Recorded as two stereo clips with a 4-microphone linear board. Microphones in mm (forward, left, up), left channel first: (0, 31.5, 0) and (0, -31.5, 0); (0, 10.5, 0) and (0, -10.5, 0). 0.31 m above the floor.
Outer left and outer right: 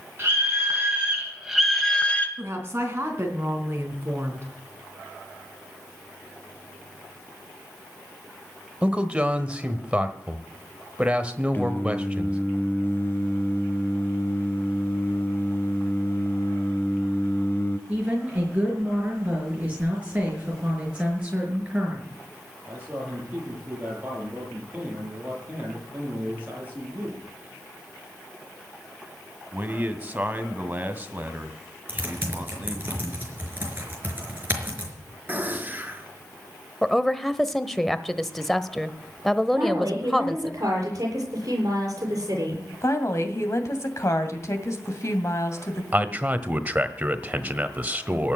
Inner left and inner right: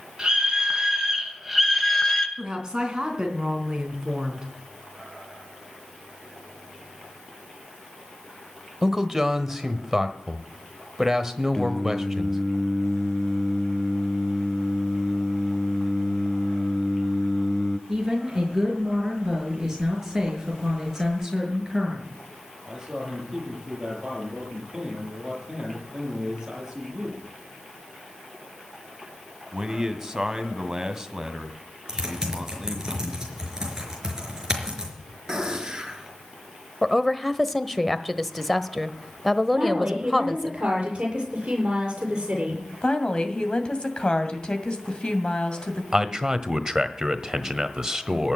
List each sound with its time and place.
0.2 s a scream: 35° right (ahead or behind), 3.5 m; by 2.3 s 30° left (ahead or behind), 1.8 m
2.4 s a woman speaking: 40° right (ahead or behind), 3.5 m
8.8 s a man speaking: 20° right (ahead or behind), 1.4 m
11.5 s singing: 35° left (ahead or behind), 1.1 m
17.9 s a woman speaking: 25° right (ahead or behind), 6.5 m
22.6 s a man speaking: 30° right (ahead or behind), 7.5 m
29.5 s a man speaking: 30° right (ahead or behind), 1.7 m
31.9 s typing on a keyboard: 30° right (ahead or behind), 4.5 m
35.3 s a gunshot: 30° right (ahead or behind), 1.9 m
36.8 s a woman speaking: 5° left (ahead or behind), 1.0 m
39.6 s a woman speaking: 60° right (ahead or behind), 7.5 m
42.8 s a woman speaking: 50° left (ahead or behind), 2.5 m
45.9 s a man speaking: 25° right (ahead or behind), 1.3 m